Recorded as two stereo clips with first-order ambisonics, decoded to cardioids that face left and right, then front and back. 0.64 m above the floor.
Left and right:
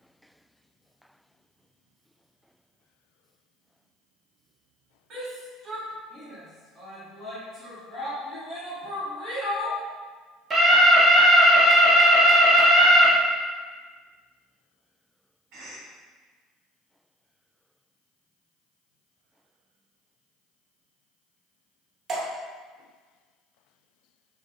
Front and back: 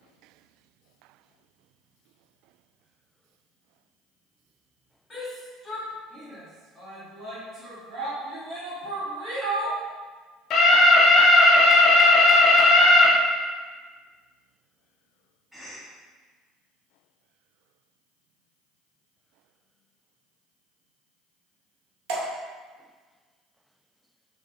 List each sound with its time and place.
5.1 s a shout: 60° right, 1.0 m; by 9.8 s 160° left, 2 m
10.5 s a scream: 25° right, 0.8 m
15.5 s a cough: 95° right, 1.5 m
22.1 s dripping: 160° right, 0.7 m